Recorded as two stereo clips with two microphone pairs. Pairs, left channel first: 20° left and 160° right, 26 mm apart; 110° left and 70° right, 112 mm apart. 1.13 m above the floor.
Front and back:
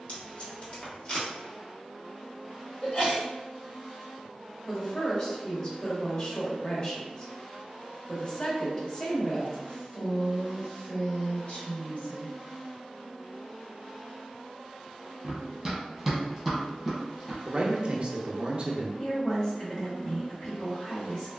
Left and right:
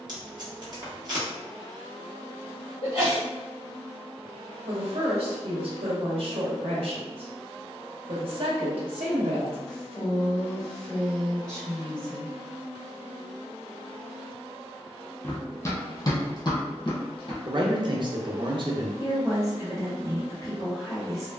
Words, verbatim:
For the first, he was put upon short rations. For the second, same bath. Full franchise. The writer thinks that the warrants had been... Here was evidently a people highly...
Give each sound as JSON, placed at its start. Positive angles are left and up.
{"t": 0.1, "sound": "tape being pulled", "azimuth_deg": -20, "distance_m": 1.1}
{"t": 2.8, "sound": "a sneeze", "azimuth_deg": 75, "distance_m": 1.8}
{"t": 4.7, "sound": "a woman speaking", "azimuth_deg": -35, "distance_m": 1.1}
{"t": 9.7, "sound": "a woman speaking", "azimuth_deg": 30, "distance_m": 1.6}
{"t": 15.2, "sound": "running footsteps", "azimuth_deg": 155, "distance_m": 1.2}
{"t": 17.4, "sound": "a man speaking", "azimuth_deg": -110, "distance_m": 0.7}
{"t": 19.0, "sound": "a woman speaking", "azimuth_deg": 50, "distance_m": 1.3}